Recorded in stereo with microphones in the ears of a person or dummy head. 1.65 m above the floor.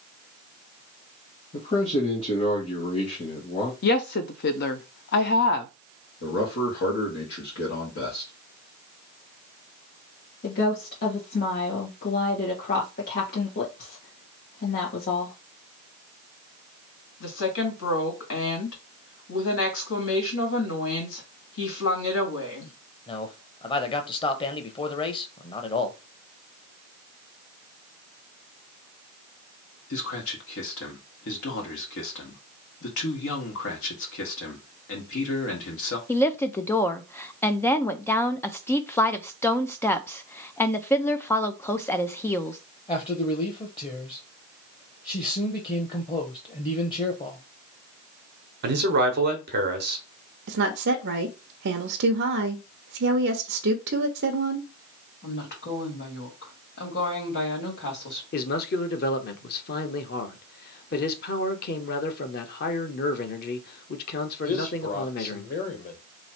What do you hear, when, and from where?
1.5 s a man speaking: 35° left (ahead or behind), 1.2 m
3.8 s a woman speaking: 50° left (ahead or behind), 0.6 m
6.2 s a man speaking: 65° left (ahead or behind), 1.8 m
10.4 s a woman speaking: 50° left (ahead or behind), 1.6 m
17.2 s a woman speaking: 75° left (ahead or behind), 2 m
23.1 s a man speaking: 25° left (ahead or behind), 0.9 m
29.9 s a man speaking: 75° left (ahead or behind), 1.6 m
36.1 s a woman speaking: 15° left (ahead or behind), 0.6 m
42.9 s a man speaking: 25° left (ahead or behind), 0.8 m
48.6 s a man speaking: 55° right (ahead or behind), 0.9 m
50.5 s a woman speaking: 55° right (ahead or behind), 0.7 m
55.2 s a woman speaking: 60° left (ahead or behind), 2.5 m
58.3 s a man speaking: 50° left (ahead or behind), 0.9 m
64.4 s a man speaking: 45° left (ahead or behind), 1.4 m